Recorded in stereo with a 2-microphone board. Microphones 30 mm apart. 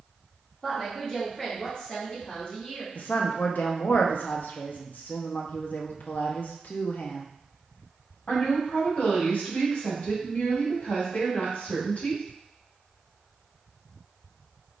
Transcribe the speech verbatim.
The sun poured down more of his hot strays, and soon the monkey was able to pull out his too hand. Are known probabilities to be accepted merely because they are not certainty?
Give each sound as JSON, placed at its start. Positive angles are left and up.
{"t": 0.6, "sound": "a woman speaking", "side_deg": 25, "distance_m": 2.5}
{"t": 3.0, "sound": "a woman speaking", "side_deg": 75, "distance_m": 0.8}
{"t": 8.3, "sound": "a woman speaking", "side_deg": 75, "distance_m": 2.0}